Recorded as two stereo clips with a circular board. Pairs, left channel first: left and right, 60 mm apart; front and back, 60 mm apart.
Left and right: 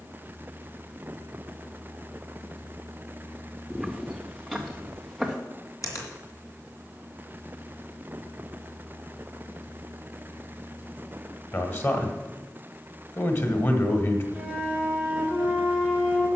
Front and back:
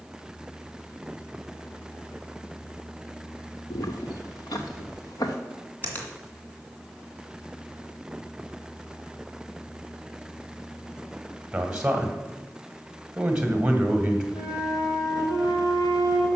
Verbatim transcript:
Outside, go into the window heat.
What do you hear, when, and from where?
3.7 s footsteps: 5° right, 0.9 m; by 5.4 s 5° left, 2 m
5.8 s a finger snap: 60° left, 2.5 m
11.5 s a man speaking: 110° left, 1.8 m
14.3 s a flute: 5° left, 3.5 m